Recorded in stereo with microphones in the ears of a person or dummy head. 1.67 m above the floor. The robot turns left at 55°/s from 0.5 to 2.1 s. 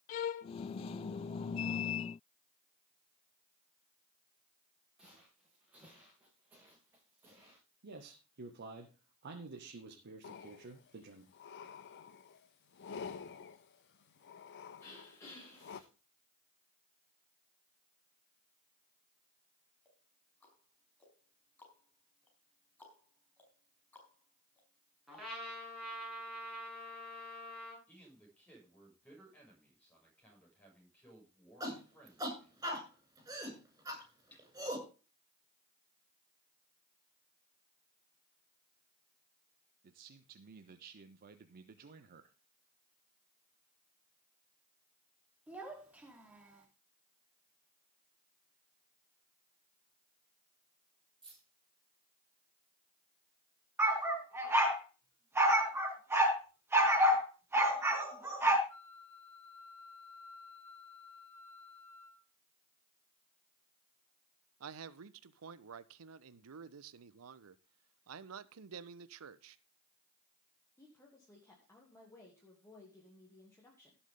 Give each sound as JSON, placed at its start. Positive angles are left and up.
{"t": 0.1, "sound": "a violin", "side_deg": 45, "distance_m": 0.6}
{"t": 5.0, "sound": "footsteps", "side_deg": -5, "distance_m": 6.5}
{"t": 7.8, "sound": "a man speaking", "side_deg": -50, "distance_m": 1.8}
{"t": 10.2, "sound": "breathing", "side_deg": 55, "distance_m": 1.2}
{"t": 14.8, "sound": "throat clearing", "side_deg": 15, "distance_m": 10.0}
{"t": 19.9, "sound": "ticking", "side_deg": 10, "distance_m": 5.0}
{"t": 25.1, "sound": "a trumpet", "side_deg": 0, "distance_m": 7.5}
{"t": 27.9, "sound": "a man speaking", "side_deg": 10, "distance_m": 7.0}
{"t": 31.6, "sound": "a shout", "side_deg": -20, "distance_m": 7.5}
{"t": 34.3, "sound": "a snare drum", "side_deg": 10, "distance_m": 9.5}
{"t": 39.8, "sound": "a man speaking", "side_deg": -45, "distance_m": 0.9}
{"t": 45.5, "sound": "a child speaking", "side_deg": -5, "distance_m": 3.0}
{"t": 51.2, "sound": "keys jangling", "side_deg": 5, "distance_m": 9.0}
{"t": 53.8, "sound": "a dog barking", "side_deg": -10, "distance_m": 4.5}
{"t": 58.7, "sound": "a flute", "side_deg": 15, "distance_m": 4.5}
{"t": 64.6, "sound": "a man speaking", "side_deg": -75, "distance_m": 1.0}
{"t": 70.8, "sound": "a woman speaking", "side_deg": 15, "distance_m": 3.0}